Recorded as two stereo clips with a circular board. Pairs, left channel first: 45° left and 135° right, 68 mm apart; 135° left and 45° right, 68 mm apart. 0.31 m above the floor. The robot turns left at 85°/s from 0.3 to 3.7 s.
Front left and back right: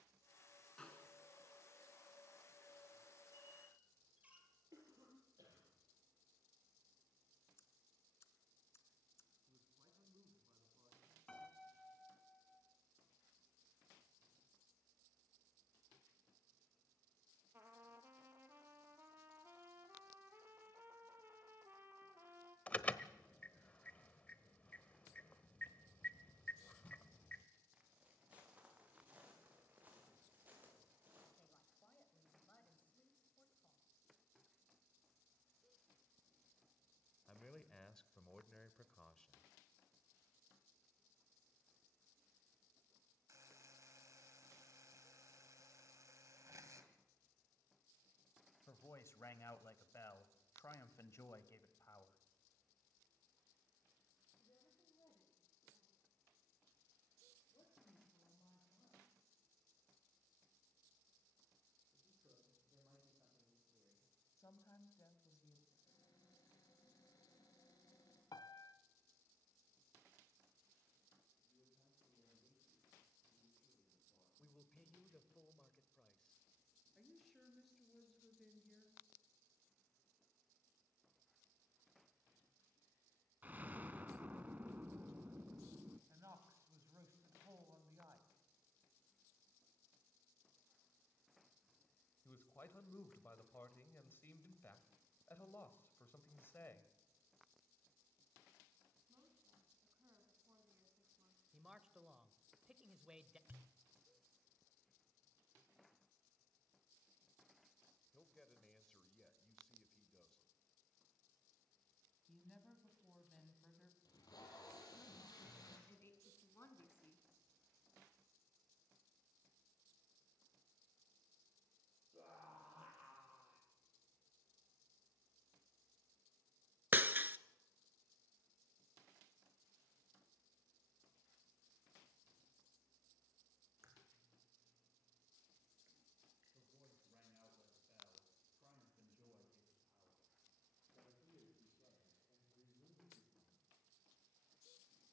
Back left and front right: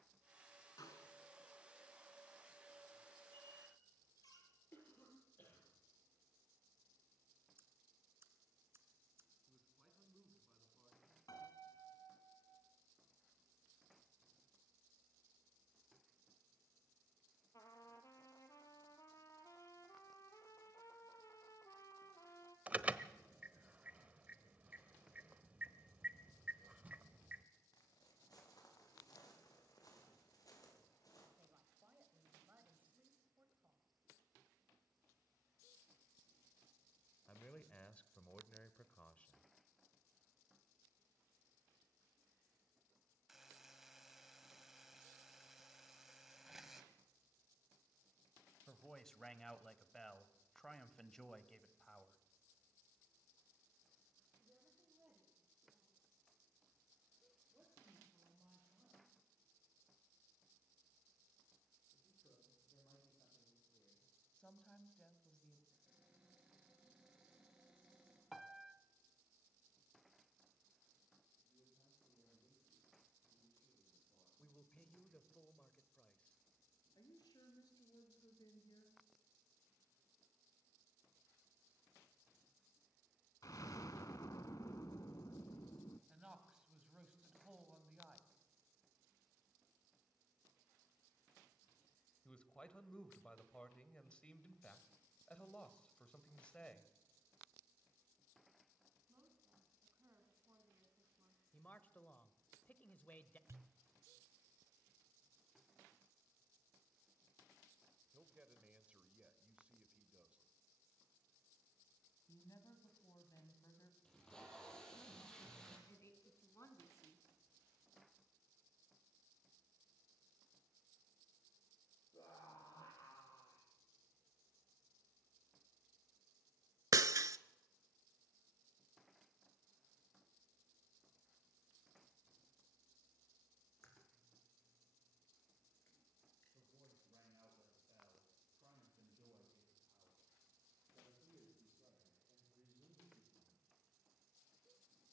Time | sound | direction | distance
0.8 | a snare drum | 125° left | 3 m
3.3 | a squeak | 170° right | 4 m
4.7 | a cough | 170° right | 8.5 m
7.6 | ticking | 5° left | 1.9 m
9.5 | a man speaking | 135° right | 3.5 m
11.3 | a piano | 120° left | 2.5 m
17.5 | a trumpet | 170° left | 1.6 m
22.7 | an alarm | straight ahead | 0.9 m
27.7 | footsteps | 155° left | 4 m
31.4 | a woman speaking | straight ahead | 1.8 m
37.3 | a man speaking | 115° left | 0.9 m
43.3 | a buzzer | 130° right | 1.8 m
48.7 | a man speaking | 55° left | 1.2 m
54.4 | a woman speaking | 25° left | 9 m
57.5 | a woman speaking | 40° left | 7.5 m
61.9 | a man speaking | 170° left | 9.5 m
64.4 | a woman speaking | 60° left | 1.5 m
65.7 | a cupboard door | 30° left | 5 m
68.3 | a piano | 40° left | 1.0 m
71.4 | a man speaking | 110° left | 8.5 m
74.4 | a man speaking | 105° left | 1.2 m
77.0 | a woman speaking | 135° left | 4.5 m
83.4 | an explosion | 165° left | 0.6 m
86.1 | a man speaking | 120° right | 2 m
92.2 | a man speaking | 70° left | 1.4 m
99.1 | a woman speaking | 95° right | 2.5 m
101.5 | a man speaking | 160° left | 0.9 m
103.5 | a pop | 75° right | 0.6 m
108.1 | a man speaking | 25° right | 1.0 m
112.3 | a woman speaking | 130° left | 2.5 m
114.0 | tape being pulled | 55° left | 4.5 m
115.9 | a woman speaking | 95° left | 2.5 m
122.1 | a scream | 155° left | 10 m
126.9 | breaking glass | 75° right | 0.6 m
133.8 | a crack | straight behind | 3.5 m
136.5 | a man speaking | 70° right | 6.5 m
140.9 | a man speaking | 15° left | 9 m